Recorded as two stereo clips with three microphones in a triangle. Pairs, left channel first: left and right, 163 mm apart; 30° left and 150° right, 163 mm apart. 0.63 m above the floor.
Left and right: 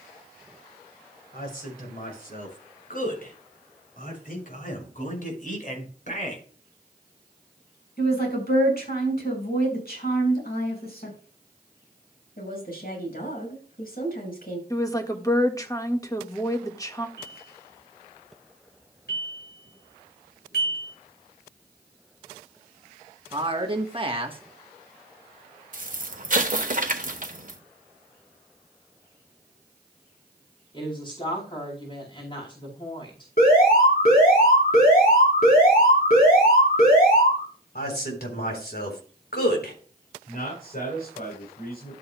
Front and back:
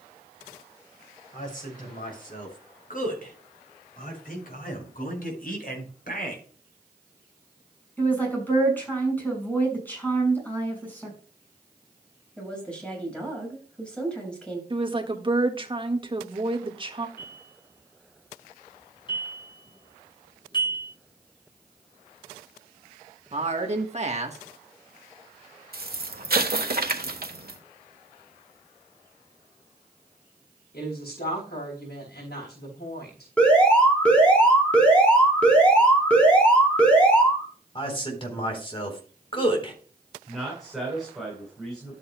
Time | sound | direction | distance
1.3 | a man speaking | 65° left | 7 m
8.0 | a woman speaking | 110° left | 7 m
12.4 | a woman speaking | 115° left | 6.5 m
14.7 | a woman speaking | 155° left | 1.5 m
17.2 | a bell | 90° left | 7 m
23.3 | a woman speaking | 130° right | 1.2 m
25.7 | an explosion | 125° right | 1.2 m
30.7 | a woman speaking | 35° left | 5.5 m
33.4 | an alarm | 110° left | 4 m
37.8 | a man speaking | 85° left | 3.5 m
40.3 | a man speaking | 120° left | 7 m